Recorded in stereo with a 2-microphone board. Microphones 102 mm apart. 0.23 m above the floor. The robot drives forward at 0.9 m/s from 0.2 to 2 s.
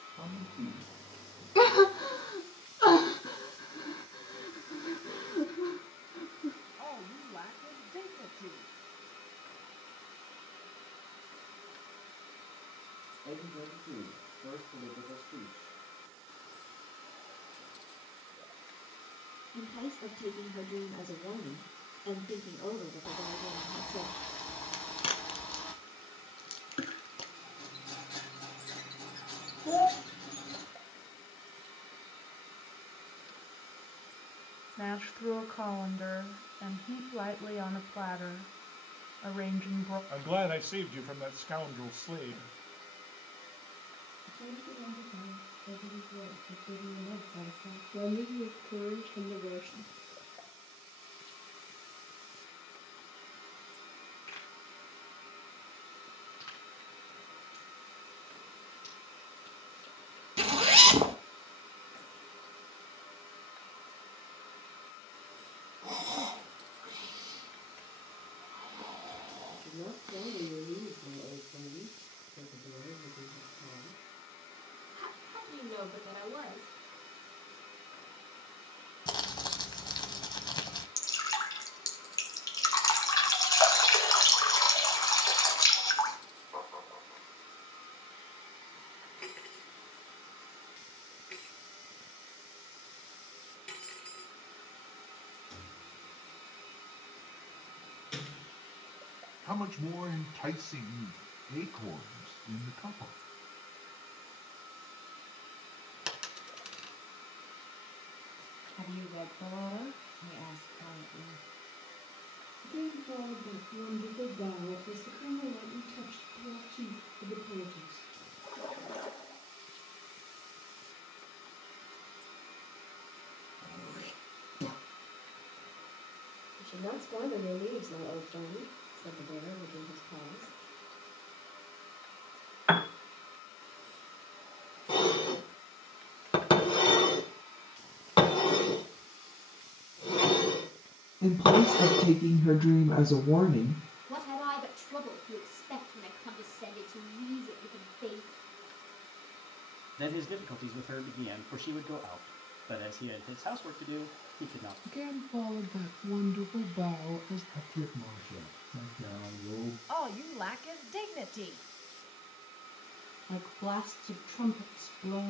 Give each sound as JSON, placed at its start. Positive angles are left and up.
{"t": 0.2, "sound": "a man speaking", "side_deg": -35, "distance_m": 3.5}
{"t": 1.6, "sound": "a gasp", "side_deg": 55, "distance_m": 0.8}
{"t": 6.8, "sound": "a woman speaking", "side_deg": 25, "distance_m": 1.7}
{"t": 13.2, "sound": "a man speaking", "side_deg": -10, "distance_m": 3.0}
{"t": 19.5, "sound": "a woman speaking", "side_deg": 55, "distance_m": 3.5}
{"t": 23.1, "sound": "boiling", "side_deg": 10, "distance_m": 1.9}
{"t": 24.7, "sound": "a crack", "side_deg": 60, "distance_m": 0.9}
{"t": 27.4, "sound": "cutlery clinking", "side_deg": 40, "distance_m": 3.0}
{"t": 29.6, "sound": "a child speaking", "side_deg": 25, "distance_m": 0.7}
{"t": 34.8, "sound": "a woman speaking", "side_deg": 15, "distance_m": 1.0}
{"t": 40.1, "sound": "a man speaking", "side_deg": -15, "distance_m": 0.9}
{"t": 44.3, "sound": "a woman speaking", "side_deg": 20, "distance_m": 3.5}
{"t": 47.9, "sound": "a woman speaking", "side_deg": 5, "distance_m": 4.0}
{"t": 54.3, "sound": "a pop", "side_deg": 30, "distance_m": 4.5}
{"t": 60.4, "sound": "a zipper", "side_deg": -60, "distance_m": 0.7}
{"t": 65.8, "sound": "breathing", "side_deg": -40, "distance_m": 1.1}
{"t": 69.5, "sound": "a woman speaking", "side_deg": 10, "distance_m": 5.0}
{"t": 75.0, "sound": "a woman speaking", "side_deg": -45, "distance_m": 2.0}
{"t": 79.1, "sound": "crumpling", "side_deg": 45, "distance_m": 0.9}
{"t": 81.0, "sound": "dripping", "side_deg": 35, "distance_m": 1.4}
{"t": 86.5, "sound": "tapping", "side_deg": -10, "distance_m": 6.0}
{"t": 89.2, "sound": "cutlery clinking", "side_deg": 10, "distance_m": 2.5}
{"t": 95.5, "sound": "a rattle", "side_deg": 5, "distance_m": 1.1}
{"t": 99.4, "sound": "a man speaking", "side_deg": -10, "distance_m": 1.4}
{"t": 106.1, "sound": "a dropped coin", "side_deg": -10, "distance_m": 1.2}
{"t": 108.8, "sound": "a woman speaking", "side_deg": 75, "distance_m": 4.0}
{"t": 112.6, "sound": "a woman speaking", "side_deg": 15, "distance_m": 5.0}
{"t": 118.4, "sound": "a splash", "side_deg": 45, "distance_m": 1.9}
{"t": 123.6, "sound": "throat clearing", "side_deg": 70, "distance_m": 3.5}
{"t": 126.6, "sound": "a woman speaking", "side_deg": 30, "distance_m": 5.0}
{"t": 132.7, "sound": "a piano", "side_deg": -20, "distance_m": 0.9}
{"t": 134.9, "sound": "dishes clattering", "side_deg": 55, "distance_m": 1.4}
{"t": 141.2, "sound": "a woman speaking", "side_deg": 45, "distance_m": 2.5}
{"t": 144.1, "sound": "a woman speaking", "side_deg": 0, "distance_m": 5.0}
{"t": 150.0, "sound": "a man speaking", "side_deg": -40, "distance_m": 1.2}
{"t": 154.8, "sound": "a woman speaking", "side_deg": -10, "distance_m": 1.1}
{"t": 157.5, "sound": "a man speaking", "side_deg": -45, "distance_m": 2.0}
{"t": 159.9, "sound": "a woman speaking", "side_deg": 0, "distance_m": 1.0}
{"t": 163.3, "sound": "a woman speaking", "side_deg": 55, "distance_m": 2.5}